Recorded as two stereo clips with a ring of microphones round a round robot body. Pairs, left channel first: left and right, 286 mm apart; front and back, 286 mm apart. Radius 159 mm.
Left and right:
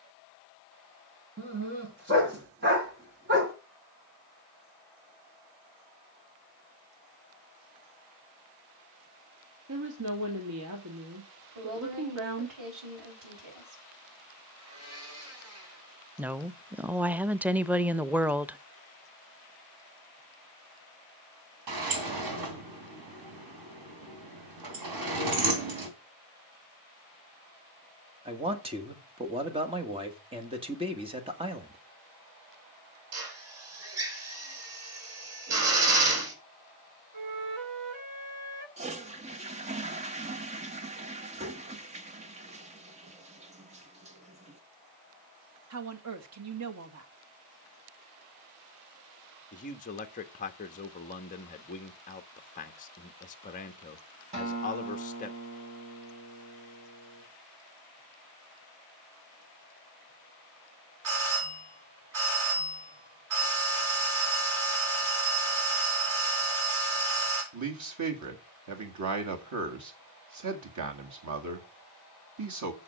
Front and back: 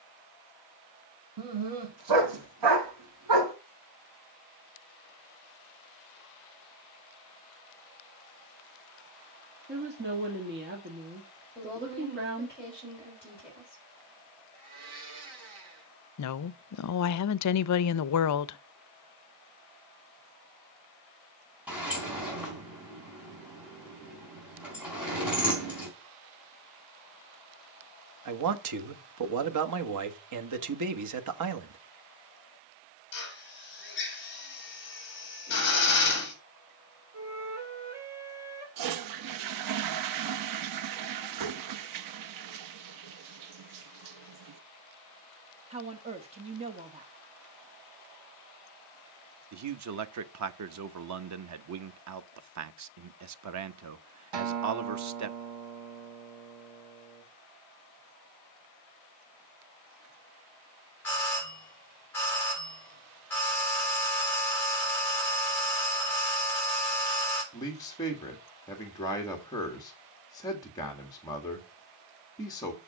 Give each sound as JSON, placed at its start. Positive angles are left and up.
{"t": 1.4, "sound": "a dog barking", "azimuth_deg": -150, "distance_m": 3.0}
{"t": 9.7, "sound": "a woman speaking", "azimuth_deg": -125, "distance_m": 1.9}
{"t": 11.6, "sound": "a woman speaking", "azimuth_deg": -75, "distance_m": 6.5}
{"t": 14.5, "sound": "a blender", "azimuth_deg": -135, "distance_m": 5.5}
{"t": 16.2, "sound": "a woman speaking", "azimuth_deg": -5, "distance_m": 0.5}
{"t": 21.7, "sound": "a sliding door", "azimuth_deg": -95, "distance_m": 3.5}
{"t": 28.2, "sound": "a man speaking", "azimuth_deg": -160, "distance_m": 1.4}
{"t": 33.1, "sound": "a drill", "azimuth_deg": -55, "distance_m": 4.0}
{"t": 37.1, "sound": "a flute", "azimuth_deg": -120, "distance_m": 2.5}
{"t": 38.8, "sound": "a toilet flushing", "azimuth_deg": -160, "distance_m": 0.7}
{"t": 45.7, "sound": "a woman speaking", "azimuth_deg": -110, "distance_m": 1.5}
{"t": 49.5, "sound": "a man speaking", "azimuth_deg": 155, "distance_m": 0.9}
{"t": 54.3, "sound": "a guitar", "azimuth_deg": -160, "distance_m": 2.5}
{"t": 61.0, "sound": "a doorbell", "azimuth_deg": -85, "distance_m": 6.0}
{"t": 67.5, "sound": "a man speaking", "azimuth_deg": -80, "distance_m": 2.0}